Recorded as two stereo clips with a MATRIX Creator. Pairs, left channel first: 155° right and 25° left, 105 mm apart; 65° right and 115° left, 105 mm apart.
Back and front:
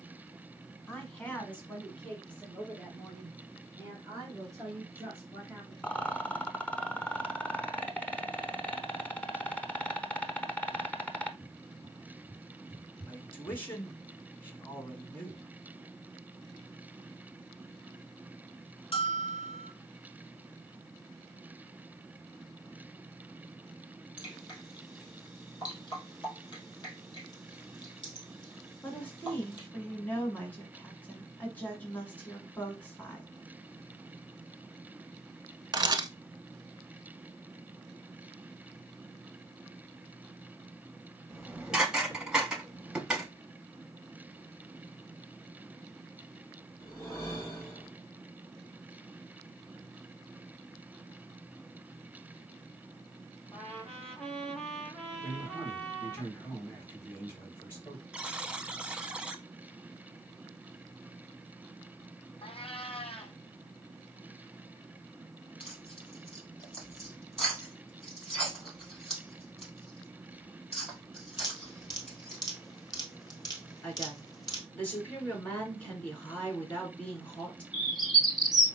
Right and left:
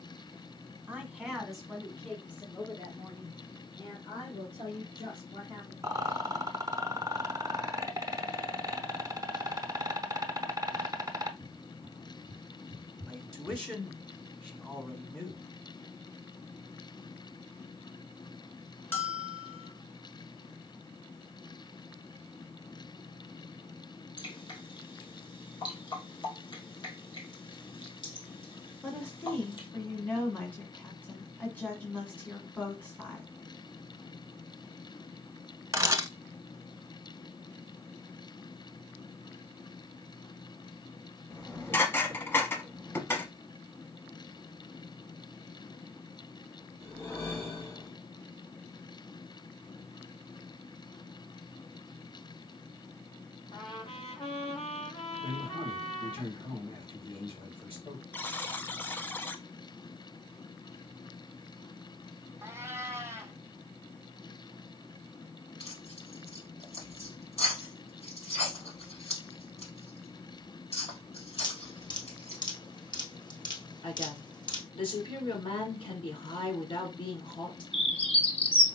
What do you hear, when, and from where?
0.9 s a woman speaking: 155° left, 1.5 m; by 5.7 s 70° right, 2.5 m
5.8 s a rattle: 135° left, 0.7 m
11.4 s a cupboard door: 80° right, 3.5 m
13.1 s a man speaking: 140° right, 1.0 m
18.9 s a bell: 135° right, 0.7 m
24.2 s dripping: 105° right, 2.5 m
28.8 s a woman speaking: 115° right, 1.5 m
35.7 s a camera shutter: 60° left, 0.6 m
41.3 s dishes clattering: 50° right, 0.8 m
46.8 s a whoosh: 115° right, 1.7 m
53.5 s a trumpet: 75° right, 1.2 m
55.2 s a man speaking: 90° right, 3 m
58.1 s a buzzer: 40° right, 0.5 m
62.4 s a cat meowing: straight behind, 0.6 m
65.6 s tearing paper: 70° right, 3 m
71.4 s dripping: 110° right, 1.3 m
73.8 s a woman speaking: 85° right, 2.5 m
77.7 s a bird: 65° right, 1.3 m